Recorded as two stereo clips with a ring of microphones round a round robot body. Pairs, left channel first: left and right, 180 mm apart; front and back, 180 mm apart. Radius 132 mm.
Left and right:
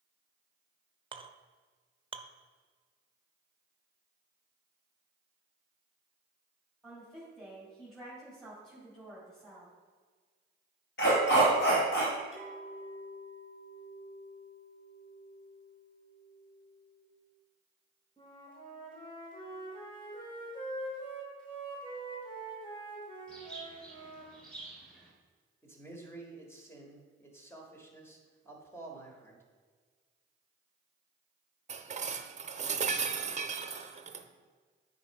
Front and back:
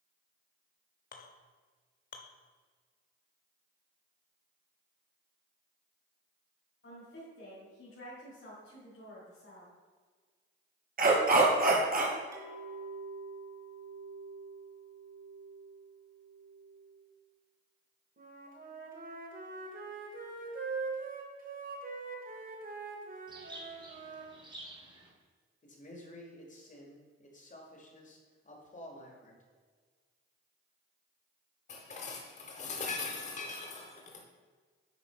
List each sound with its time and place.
1.1 s a clink: 30° right, 0.6 m
6.8 s a woman speaking: straight ahead, 3 m
11.0 s a dog barking: 140° left, 2 m
12.3 s a clink: 110° left, 3 m
18.2 s a flute: 155° left, 1.4 m
23.3 s a bird: 170° left, 1.6 m
25.6 s a man speaking: 20° left, 1.8 m
31.7 s dishes clattering: 45° right, 0.8 m